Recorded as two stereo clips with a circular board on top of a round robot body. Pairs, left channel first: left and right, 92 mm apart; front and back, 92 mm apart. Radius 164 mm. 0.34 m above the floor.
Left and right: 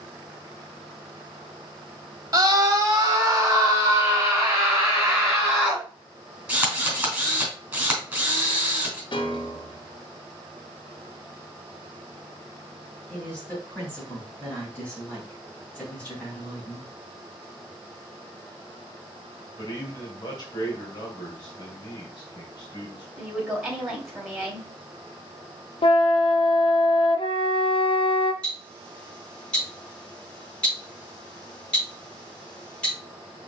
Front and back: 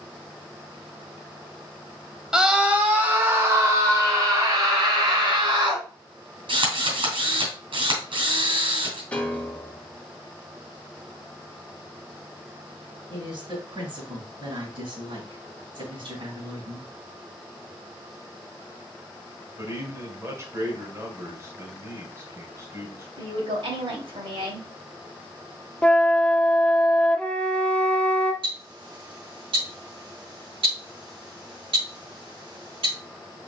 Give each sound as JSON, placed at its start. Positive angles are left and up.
{"t": 2.3, "sound": "a scream", "azimuth_deg": -100, "distance_m": 1.6}
{"t": 6.5, "sound": "a drill", "azimuth_deg": -165, "distance_m": 2.5}
{"t": 9.1, "sound": "a piano", "azimuth_deg": 75, "distance_m": 1.4}
{"t": 13.1, "sound": "a woman speaking", "azimuth_deg": 160, "distance_m": 3.0}
{"t": 19.6, "sound": "a man speaking", "azimuth_deg": 125, "distance_m": 2.5}
{"t": 23.2, "sound": "a woman speaking", "azimuth_deg": 180, "distance_m": 3.5}
{"t": 25.8, "sound": "a flute", "azimuth_deg": 80, "distance_m": 0.6}
{"t": 28.4, "sound": "ticking", "azimuth_deg": 170, "distance_m": 3.5}